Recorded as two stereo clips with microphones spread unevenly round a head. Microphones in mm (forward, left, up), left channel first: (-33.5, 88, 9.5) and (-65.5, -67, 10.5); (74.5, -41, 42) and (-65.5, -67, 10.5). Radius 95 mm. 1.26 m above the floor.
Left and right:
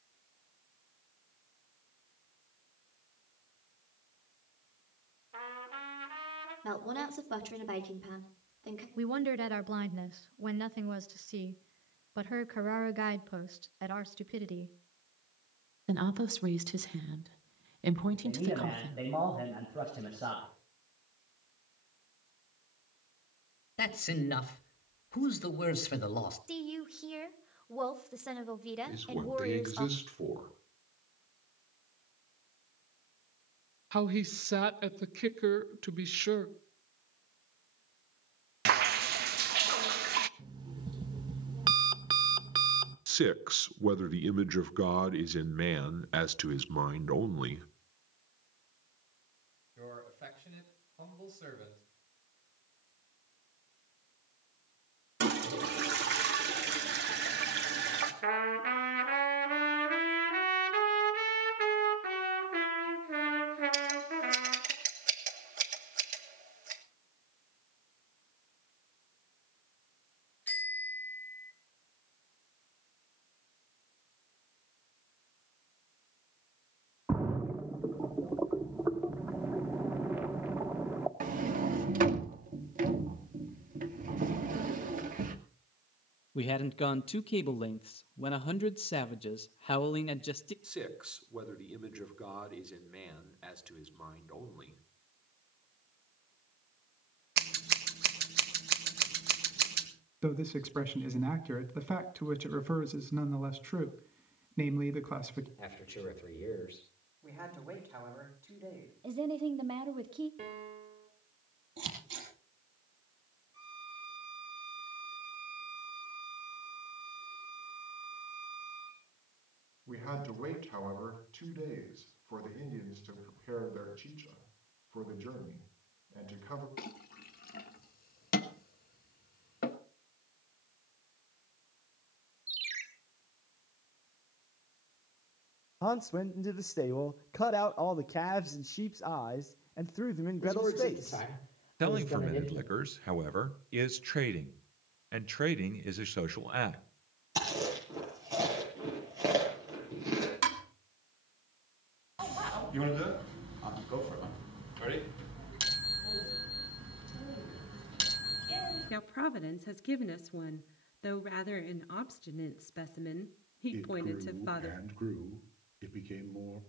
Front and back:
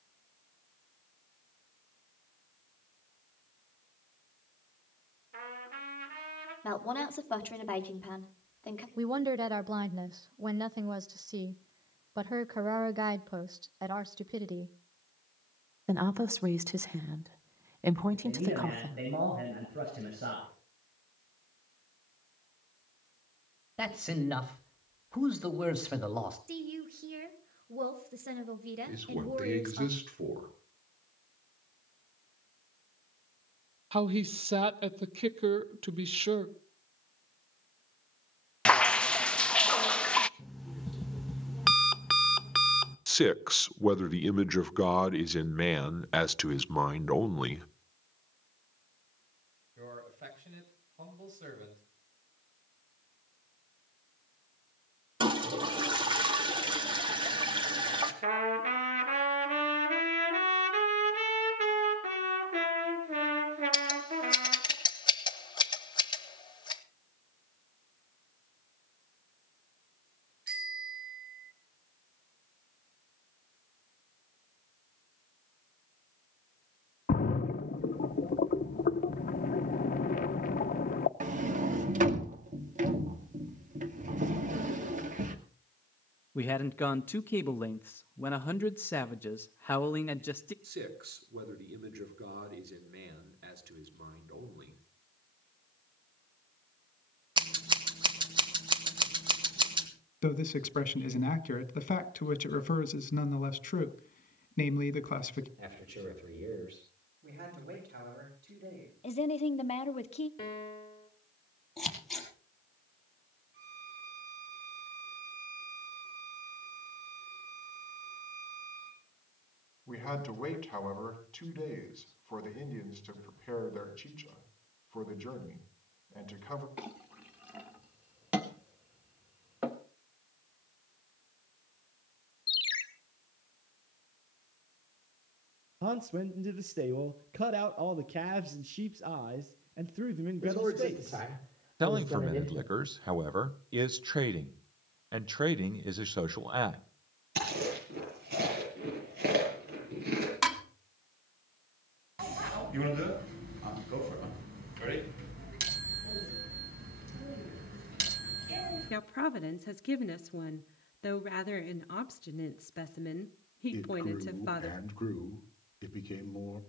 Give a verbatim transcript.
Melt one ounce of butter in a baking pan. Then co- We wondered at our blindness when nothing was to see, but heard Carrara guidepost at our stupidity. Then Athos raised his hand, and pointing to the coffin, they maul him and thrust him aside. That's enough. Who's the worse for the loss? Do you hear? Wolf, the son of Ovida, is and what warriors they exist of... for. How he sat at the kicker, to be sure. Six, whether the image of God is in man as to his mind only. Your affectionate, humble servant. We hadn't gone two cable lengths when a hundred savages, howling and gestic- Six, whether the image of God is in man as to his mind only. Though this expression is inaccurate, the fact to which it refers is nonetheless true, namely the classification. After two or three years. We had to wait, however, two days. Is anything the matter with Keith? We had to wait, however, two days for the Indians to prepare their chicha for the journey and to cover. Hans went into the stable, cut out all the calves and sheep's eyes, and threw them in Gretel's face. Selling fermented liquors, however, is trading, and trading is a social act. You want to do it? Uh, go for it, man. Ready? Now Providence has given us one, though rather an obstinate specimen. He it pointed grew to Father. And grew. It became more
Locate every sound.
5.3 s a trumpet: 155° right, 5 m
6.6 s a woman speaking: 70° right, 3.5 m
9.0 s a woman speaking: 105° right, 0.8 m
15.9 s a woman speaking: 100° right, 1.1 m
18.1 s a man speaking: 165° right, 6.5 m
23.8 s a man speaking: 105° left, 1.9 m
26.5 s a woman speaking: 175° left, 2 m
28.9 s a man speaking: 150° right, 4 m
33.9 s a woman speaking: 120° right, 1.1 m
38.6 s dripping: 80° right, 0.5 m
40.4 s an alarm clock: 60° right, 0.5 m
43.1 s a man speaking: 80° right, 0.6 m
49.8 s a man speaking: 140° right, 5.5 m
55.2 s a toilet flushing: 115° right, 2.5 m
58.2 s a trumpet: 130° right, 4.5 m
63.7 s scissors: 50° right, 1.5 m
70.5 s a bicycle bell: 160° left, 7 m
77.1 s a splash: 20° right, 0.9 m
81.2 s a sliding door: 140° right, 2 m
86.3 s a man speaking: 95° left, 0.6 m
90.6 s a man speaking: 175° left, 2.5 m
97.4 s scissors: 115° right, 2 m
100.2 s a man speaking: 20° right, 1.7 m
105.6 s a man speaking: 155° left, 4 m
107.2 s a man speaking: 175° right, 9.5 m
109.0 s a woman speaking: 35° right, 1.1 m
110.4 s a piano: 40° right, 2.5 m
111.8 s scissors: 75° right, 5 m
113.5 s a violin: 165° right, 7.5 m
119.9 s a man speaking: 75° right, 8.5 m
126.8 s a clink: 105° left, 1.3 m
132.5 s a ringtone: 40° right, 1.8 m
135.8 s a man speaking: 150° left, 0.5 m
140.4 s a man speaking: 135° left, 4 m
141.8 s a man speaking: 120° right, 0.9 m
147.3 s chewing: 170° right, 8.5 m
150.4 s dishes clattering: 80° right, 2 m
152.2 s a bicycle bell: 155° right, 8 m
158.9 s a woman speaking: 50° left, 0.6 m
163.7 s a man speaking: 50° right, 2.5 m